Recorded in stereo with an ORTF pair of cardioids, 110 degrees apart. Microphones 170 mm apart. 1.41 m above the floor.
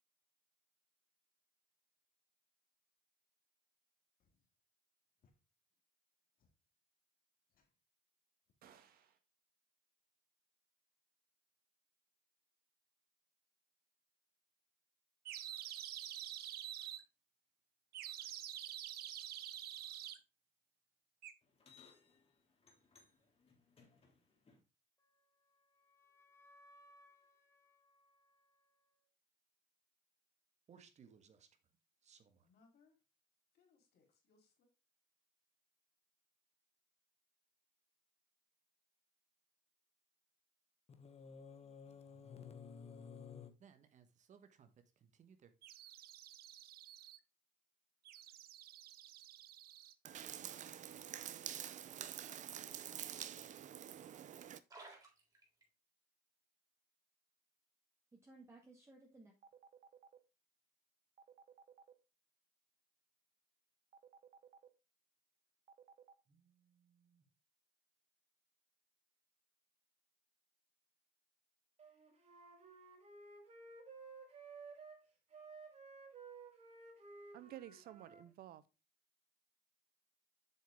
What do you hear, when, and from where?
4.2 s a whoosh: 60° left, 2.5 m
8.6 s a gunshot: 65° right, 1.3 m
15.2 s a bird: 70° right, 0.9 m
21.4 s a bell: 35° left, 2.5 m
25.0 s a flute: 15° left, 3 m
30.7 s a man speaking: 45° right, 1.6 m
32.4 s a woman speaking: 70° left, 4 m
40.9 s singing: 35° left, 1.1 m
43.6 s a man speaking: 45° right, 1.2 m
45.6 s a bird: 65° right, 0.7 m
50.0 s dripping: 45° right, 0.6 m
54.7 s a splash: 20° right, 3.5 m
58.1 s a woman speaking: 15° right, 1.8 m
59.4 s a phone ringing: 45° right, 1.0 m
66.2 s a phone buzzing: 35° right, 3 m
71.8 s a flute: 40° right, 5 m
77.3 s a woman speaking: 70° right, 0.7 m